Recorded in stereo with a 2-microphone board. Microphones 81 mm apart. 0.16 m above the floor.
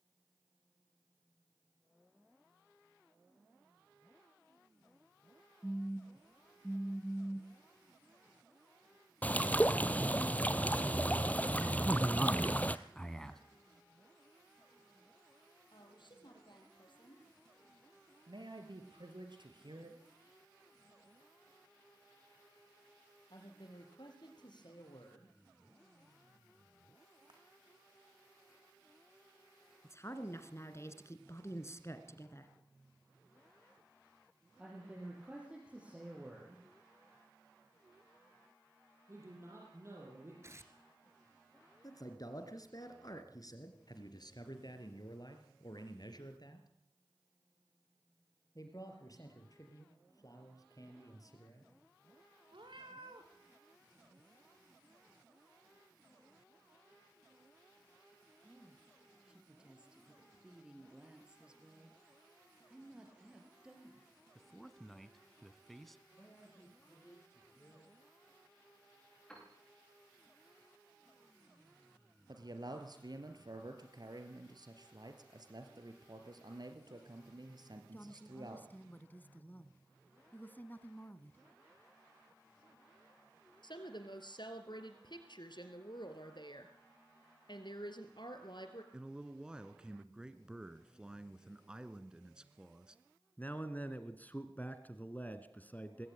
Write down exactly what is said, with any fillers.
What do you want? I asked. Oh, she's not a bad person. May I be privileged to hear it? I have been requested to say a word. It's hard enough nowadays to keep body and skirt together. I have been requested to say a word. We do not know which... That's idolatrous bad art, he said. Have you discovered that in your life, or any measure of that? They brought her scented tribute, flowers, candy, and cigarettes. She protested with a pleading glance his way. I'm not half done. The fourth night, the face... But he allowed his vehement fervor to carry him into such flights as left the reporters unable to accompany his sentences John, throughout. John, understand what it is to love. You will say nothing more of it. Some of the most celebrated pictures in the world are there. And there is an art library. In a little while came a great bird flying with an island in its claws. Now and then it would swoop back to the ledge beside Dick.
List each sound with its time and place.
5.6 s a phone buzzing: 5° left (ahead or behind), 1.0 m
9.2 s a bird: 20° left (ahead or behind), 0.9 m
11.8 s a man speaking: 10° left (ahead or behind), 1.1 m
15.7 s a woman speaking: 70° left (ahead or behind), 5.5 m
18.3 s a man speaking: 70° right (ahead or behind), 3.5 m
23.3 s a man speaking: 65° left (ahead or behind), 4.5 m
27.3 s crushing: 55° right (ahead or behind), 4.5 m
29.8 s a woman speaking: 35° left (ahead or behind), 2.0 m
34.6 s a man speaking: 15° right (ahead or behind), 4.5 m
39.1 s a man speaking: 35° right (ahead or behind), 6.5 m
40.4 s tearing paper: 35° right (ahead or behind), 1.7 m
41.8 s a man speaking: 50° left (ahead or behind), 2.5 m
43.9 s a man speaking: 60° left (ahead or behind), 3 m
48.5 s a man speaking: 50° left (ahead or behind), 4.5 m
52.5 s a cat meowing: 80° right, 4.5 m
58.4 s a woman speaking: 10° right (ahead or behind), 3.5 m
64.3 s a man speaking: 5° left (ahead or behind), 1.1 m
66.1 s a man speaking: 30° left (ahead or behind), 7 m
69.3 s a piano: 10° left (ahead or behind), 8 m
72.3 s a man speaking: 55° right (ahead or behind), 2.5 m
77.9 s a woman speaking: 25° left (ahead or behind), 1.4 m
83.6 s a woman speaking: 70° left (ahead or behind), 3 m
88.9 s a man speaking: 10° right (ahead or behind), 1.5 m
93.4 s a man speaking: 20° left (ahead or behind), 1.8 m